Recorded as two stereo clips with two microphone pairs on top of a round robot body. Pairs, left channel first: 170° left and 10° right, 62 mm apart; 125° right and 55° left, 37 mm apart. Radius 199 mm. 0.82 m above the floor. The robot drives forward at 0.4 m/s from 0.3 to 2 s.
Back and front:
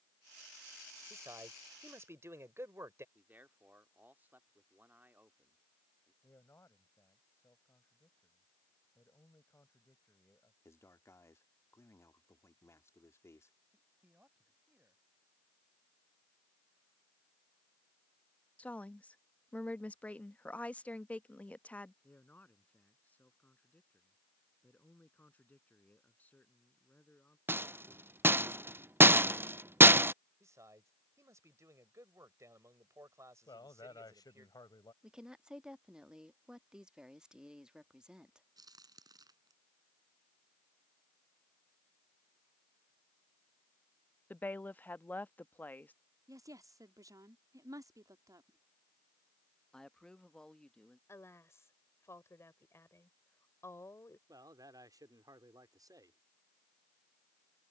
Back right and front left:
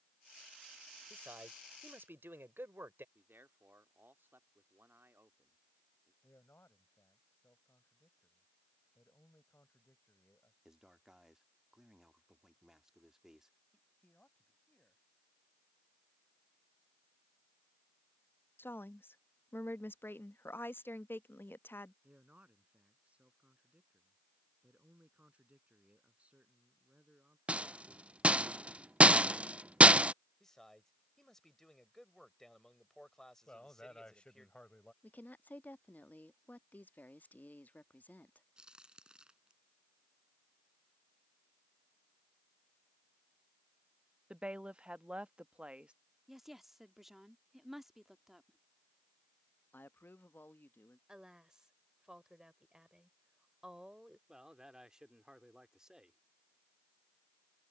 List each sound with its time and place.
1.1 s a man speaking: 35° left; by 3.0 s 40° left
3.1 s a man speaking: 50° left
6.2 s a man speaking: 140° right
10.7 s a man speaking: 130° left
13.7 s a man speaking: 75° right
18.6 s a woman speaking: 120° right
22.0 s a man speaking: 110° left
27.5 s a rattle: 25° left
30.4 s a man speaking: 45° right
33.5 s a man speaking: 170° left
35.0 s a woman speaking: 85° right
38.6 s a crack: 15° right
44.3 s a woman speaking: 110° left
46.3 s a woman speaking: 25° right
49.7 s a man speaking: 105° right
51.1 s a woman speaking: 125° left
54.3 s a man speaking: 15° right